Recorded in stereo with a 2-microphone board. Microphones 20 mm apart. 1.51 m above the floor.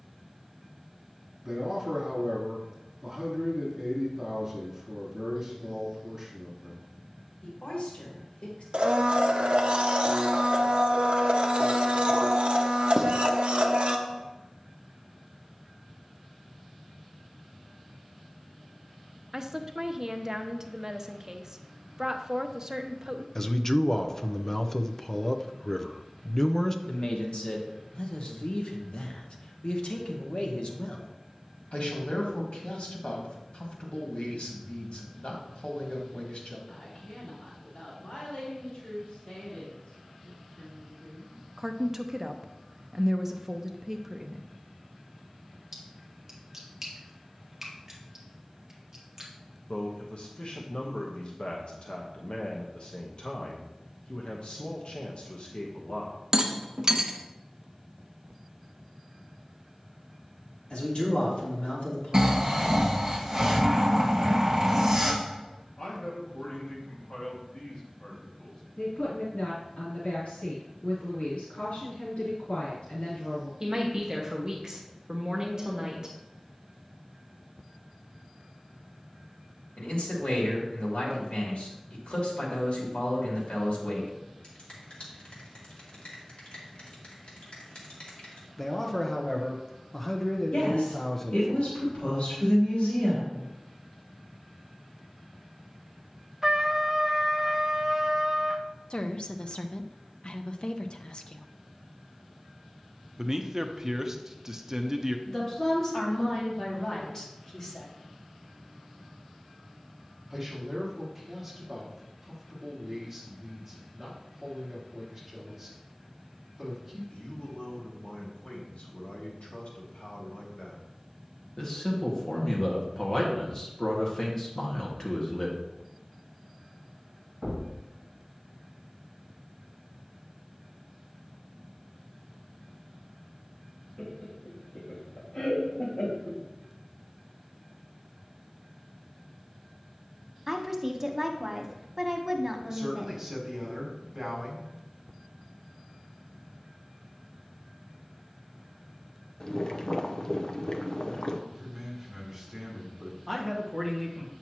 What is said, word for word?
They offer, however, one hundred eighty thousand dollars for a very small portion of them. The oyster fixed. I slipped my hand down into the medicine case, brought forth a certain potent. As we drew off from the mouth of the Puyallup River, numerous. The maiden said, "Let us leave him that. We have taken away his will. I shall therefore cast about for comfortable ways and means of not hauling up waste. I cannot, without violating the truth, say it is." Carton took it up, and there was a folded paper in it. Though if a sufficient number of these bats attacked a man at the same time, he would have small chance to escape alive. As we drew off from the mouth of the pond, I have accordingly compiled these articles. They put McNutt on the back seat with Louise, cautioned him to be quiet, and then drove. He might be there for weeks, from morning till night. An instant later, in the light he vanished, eclipsed by those who followed in the fellow's wake. They offer, however, one hundred eighty thousand dollars. Yes, it was proposed for the museum. "Sir," said the servant, "I have a favor to ask you." Beneath their pierced, distended ears. "The plums are mine by right," he said. "I shall therefore cast about for comfortable ways and means of not pulling up Blake's jealousy. But of keep you alone of my acquaintance would I entrust a power like that." This simple formula of politeness brought a faint smile to his lip. "I perceived it likewise, but I would not believe it." "Certainly," said the other, bowing. Every man can understand it, but I have accordingly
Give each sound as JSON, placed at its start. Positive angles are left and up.
{"t": 1.4, "sound": "a man speaking", "side_deg": -25, "distance_m": 3.5}
{"t": 7.4, "sound": "a woman speaking", "side_deg": 80, "distance_m": 1.7}
{"t": 8.7, "sound": "a blender", "side_deg": -65, "distance_m": 0.7}
{"t": 13.0, "sound": "writing", "side_deg": -35, "distance_m": 0.9}
{"t": 19.3, "sound": "a woman speaking", "side_deg": -30, "distance_m": 0.6}
{"t": 23.4, "sound": "a man speaking", "side_deg": 25, "distance_m": 0.5}
{"t": 26.9, "sound": "a man speaking", "side_deg": 55, "distance_m": 1.2}
{"t": 31.7, "sound": "a man speaking", "side_deg": 70, "distance_m": 1.9}
{"t": 36.7, "sound": "a woman speaking", "side_deg": 70, "distance_m": 3.5}
{"t": 41.6, "sound": "a woman speaking", "side_deg": -20, "distance_m": 0.5}
{"t": 45.7, "sound": "a splash", "side_deg": -15, "distance_m": 1.7}
{"t": 49.7, "sound": "a man speaking", "side_deg": 60, "distance_m": 1.0}
{"t": 56.3, "sound": "a rattle", "side_deg": -35, "distance_m": 0.7}
{"t": 60.7, "sound": "a man speaking", "side_deg": 65, "distance_m": 3.0}
{"t": 62.1, "sound": "snoring", "side_deg": -30, "distance_m": 2.0}
{"t": 65.8, "sound": "a man speaking", "side_deg": 45, "distance_m": 2.5}
{"t": 68.8, "sound": "a woman speaking", "side_deg": 90, "distance_m": 3.5}
{"t": 73.6, "sound": "a woman speaking", "side_deg": -35, "distance_m": 1.5}
{"t": 79.8, "sound": "a man speaking", "side_deg": 80, "distance_m": 3.0}
{"t": 84.4, "sound": "a finger snap", "side_deg": 75, "distance_m": 2.5}
{"t": 88.6, "sound": "a man speaking", "side_deg": 15, "distance_m": 0.9}
{"t": 90.5, "sound": "a woman speaking", "side_deg": 85, "distance_m": 2.5}
{"t": 96.4, "sound": "a trumpet", "side_deg": -25, "distance_m": 0.6}
{"t": 98.9, "sound": "a woman speaking", "side_deg": 50, "distance_m": 0.6}
{"t": 103.2, "sound": "a man speaking", "side_deg": -25, "distance_m": 0.7}
{"t": 105.3, "sound": "a woman speaking", "side_deg": 25, "distance_m": 2.5}
{"t": 110.3, "sound": "a man speaking", "side_deg": -5, "distance_m": 3.5}
{"t": 117.1, "sound": "a man speaking", "side_deg": 80, "distance_m": 2.5}
{"t": 121.6, "sound": "a man speaking", "side_deg": 30, "distance_m": 1.9}
{"t": 127.4, "sound": "a thud", "side_deg": 10, "distance_m": 4.0}
{"t": 134.0, "sound": "laughter", "side_deg": 40, "distance_m": 2.0}
{"t": 140.5, "sound": "a woman speaking", "side_deg": -15, "distance_m": 1.1}
{"t": 142.7, "sound": "a man speaking", "side_deg": -20, "distance_m": 3.5}
{"t": 149.4, "sound": "boiling", "side_deg": 35, "distance_m": 0.7}
{"t": 151.5, "sound": "a man speaking", "side_deg": -20, "distance_m": 3.5}
{"t": 153.3, "sound": "a man speaking", "side_deg": 5, "distance_m": 1.3}